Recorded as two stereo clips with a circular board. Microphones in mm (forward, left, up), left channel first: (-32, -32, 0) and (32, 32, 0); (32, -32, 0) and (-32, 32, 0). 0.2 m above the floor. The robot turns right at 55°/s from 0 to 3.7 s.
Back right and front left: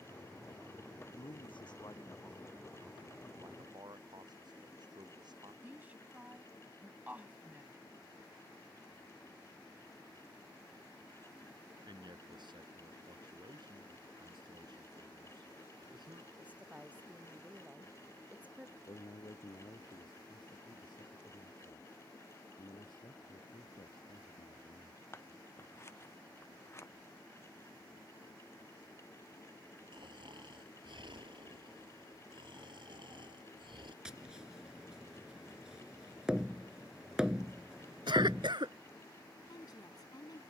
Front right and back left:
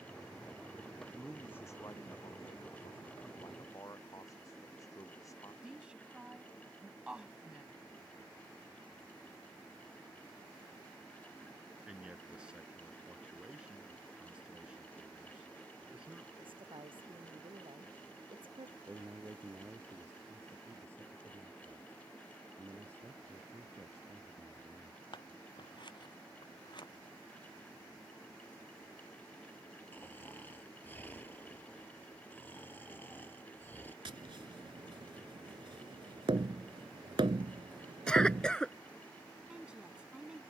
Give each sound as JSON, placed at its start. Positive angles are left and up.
{"t": 1.1, "sound": "a man speaking", "azimuth_deg": -135}
{"t": 5.6, "sound": "a woman speaking", "azimuth_deg": 75}
{"t": 11.8, "sound": "a man speaking", "azimuth_deg": 60}
{"t": 16.4, "sound": "a woman speaking", "azimuth_deg": 120}
{"t": 18.9, "sound": "a man speaking", "azimuth_deg": -165}
{"t": 25.1, "sound": "scissors", "azimuth_deg": -75}
{"t": 29.9, "sound": "snoring", "azimuth_deg": 25}
{"t": 34.0, "sound": "tapping", "azimuth_deg": 125}
{"t": 38.1, "sound": "a cough", "azimuth_deg": 35}
{"t": 39.5, "sound": "a woman speaking", "azimuth_deg": -150}